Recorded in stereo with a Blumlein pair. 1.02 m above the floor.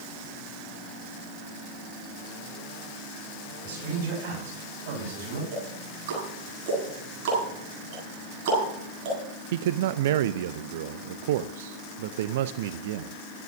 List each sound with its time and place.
3.6 s a man speaking: 50° right, 7 m; by 5.4 s 55° right, 6.5 m
5.5 s ticking: 50° right, 8 m
9.5 s a man speaking: 55° right, 0.5 m